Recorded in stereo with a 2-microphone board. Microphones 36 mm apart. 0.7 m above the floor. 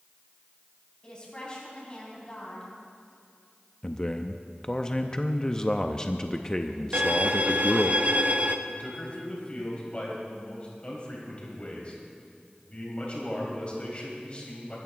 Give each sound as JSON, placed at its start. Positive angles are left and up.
{"t": 1.0, "sound": "a woman speaking", "side_deg": 25, "distance_m": 5.0}
{"t": 3.8, "sound": "a man speaking", "side_deg": 20, "distance_m": 0.6}
{"t": 6.9, "sound": "a violin", "side_deg": -40, "distance_m": 0.8}
{"t": 8.7, "sound": "a man speaking", "side_deg": 35, "distance_m": 4.0}